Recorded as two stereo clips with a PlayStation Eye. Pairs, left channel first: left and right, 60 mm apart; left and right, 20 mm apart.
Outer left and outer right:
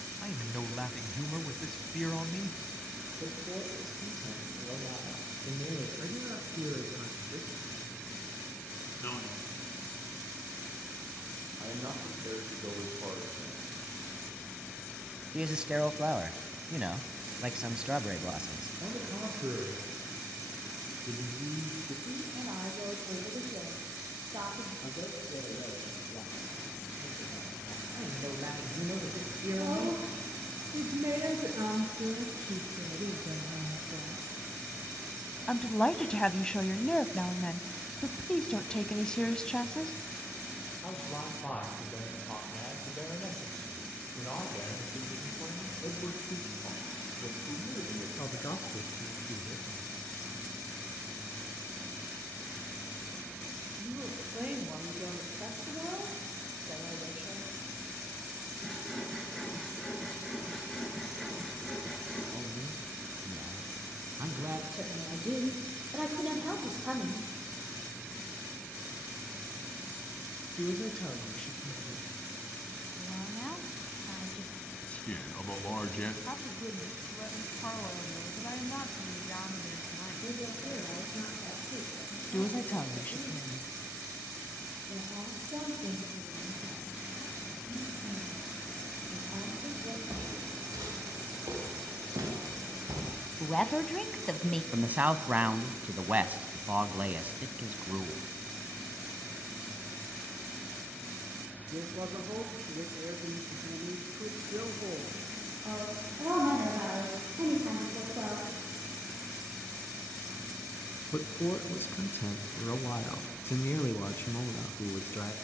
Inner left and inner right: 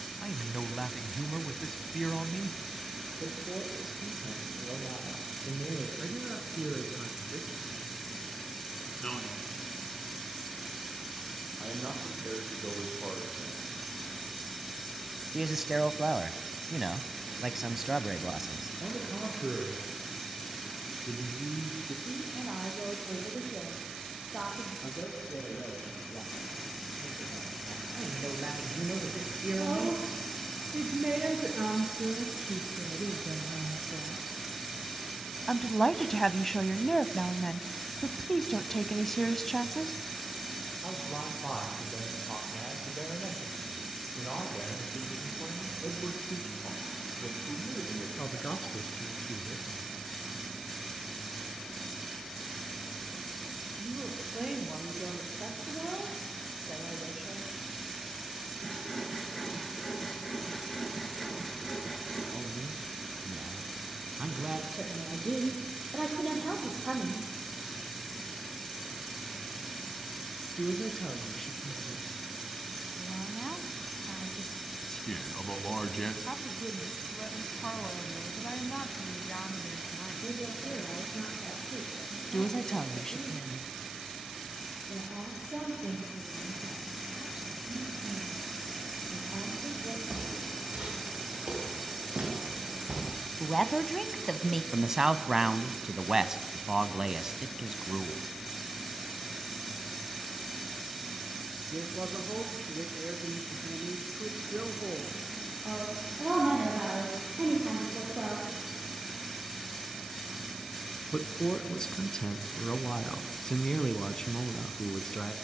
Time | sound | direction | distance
0.2 | a man speaking | centre (ahead or behind) | 1.1 m
3.2 | a man speaking | centre (ahead or behind) | 5.5 m
6.0 | a man speaking | 40° right (ahead or behind) | 3 m
9.0 | a man speaking | 40° left (ahead or behind) | 2 m
11.6 | a man speaking | 50° right (ahead or behind) | 7 m
15.3 | a man speaking | 15° right (ahead or behind) | 1.0 m
18.8 | a man speaking | 35° right (ahead or behind) | 4 m
22.1 | a woman speaking | 80° right | 6 m
24.8 | a man speaking | 65° left (ahead or behind) | 6.5 m
27.9 | a man speaking | 50° right (ahead or behind) | 4.5 m
29.6 | a woman speaking | 70° right (ahead or behind) | 3.5 m
35.5 | a woman speaking | 15° left (ahead or behind) | 1.0 m
40.8 | a man speaking | 10° left (ahead or behind) | 5.5 m
45.8 | a man speaking | 55° left (ahead or behind) | 5.5 m
48.2 | a man speaking | 60° left (ahead or behind) | 2.0 m
53.8 | a woman speaking | 20° right (ahead or behind) | 5 m
58.6 | sawing | centre (ahead or behind) | 4 m
62.3 | a man speaking | 45° right (ahead or behind) | 2.0 m
64.7 | a woman speaking | 5° right (ahead or behind) | 6 m
70.6 | a woman speaking | 10° left (ahead or behind) | 2.5 m
73.0 | a woman speaking | 5° left (ahead or behind) | 1.8 m
74.8 | a man speaking | 20° left (ahead or behind) | 1.6 m
76.3 | a woman speaking | 30° left (ahead or behind) | 1.2 m
80.2 | a woman speaking | 30° left (ahead or behind) | 3.5 m
82.3 | a woman speaking | 30° left (ahead or behind) | 1.5 m
84.9 | a woman speaking | 55° right (ahead or behind) | 6.5 m
90.1 | footsteps | 85° right | 9.5 m
93.4 | a woman speaking | 5° left (ahead or behind) | 1.2 m
94.7 | a man speaking | 25° right (ahead or behind) | 1.1 m
101.7 | a man speaking | 65° right (ahead or behind) | 2.5 m
105.7 | a woman speaking | 50° right (ahead or behind) | 6.5 m
111.1 | a man speaking | 40° left (ahead or behind) | 1.7 m